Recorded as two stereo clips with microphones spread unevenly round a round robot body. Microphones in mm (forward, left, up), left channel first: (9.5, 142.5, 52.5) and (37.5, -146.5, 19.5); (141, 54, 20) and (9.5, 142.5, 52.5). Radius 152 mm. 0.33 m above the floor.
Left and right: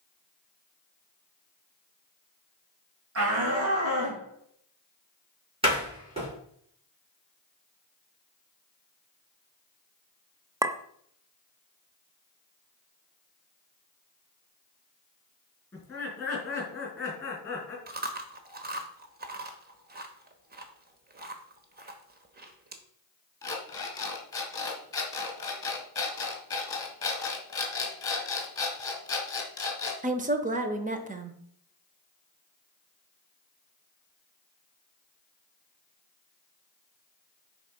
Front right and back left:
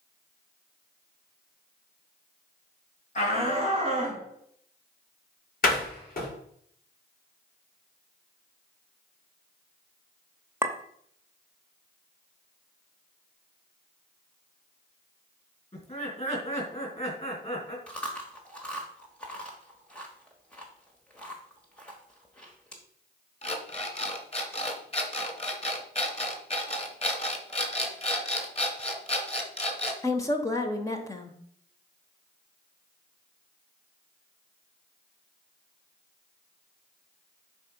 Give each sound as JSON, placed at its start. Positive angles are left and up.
{"t": 3.1, "sound": "a shout", "azimuth_deg": -60, "distance_m": 3.0}
{"t": 5.6, "sound": "a door slam", "azimuth_deg": -15, "distance_m": 5.5}
{"t": 10.6, "sound": "a clink", "azimuth_deg": -130, "distance_m": 0.6}
{"t": 15.7, "sound": "laughter", "azimuth_deg": 15, "distance_m": 4.0}
{"t": 17.9, "sound": "chewing", "azimuth_deg": -95, "distance_m": 1.2}
{"t": 23.4, "sound": "an alarm clock", "azimuth_deg": 15, "distance_m": 2.0}
{"t": 30.0, "sound": "a woman speaking", "azimuth_deg": -60, "distance_m": 0.9}